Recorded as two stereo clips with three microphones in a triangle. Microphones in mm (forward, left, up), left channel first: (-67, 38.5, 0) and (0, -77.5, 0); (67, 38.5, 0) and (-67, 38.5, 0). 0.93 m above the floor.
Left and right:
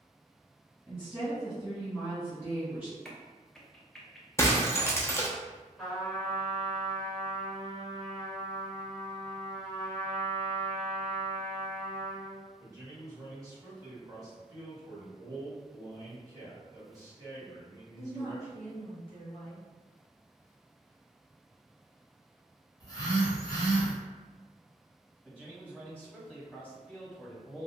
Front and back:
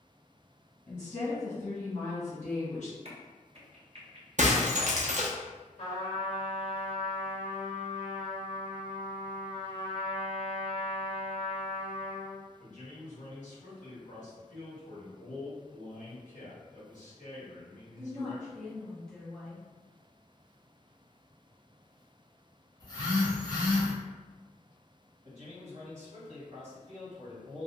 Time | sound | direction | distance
0.9 | a woman speaking | 20° left | 1.6 m
3.0 | a crack | 155° right | 0.5 m
4.4 | breaking glass | 170° right | 0.5 m
5.8 | a trumpet | 25° left | 1.1 m
12.6 | a man speaking | 5° left | 1.3 m
18.0 | a woman speaking | 85° left | 1.0 m
22.8 | a phone buzzing | 60° left | 0.8 m
25.2 | a man speaking | 160° right | 1.1 m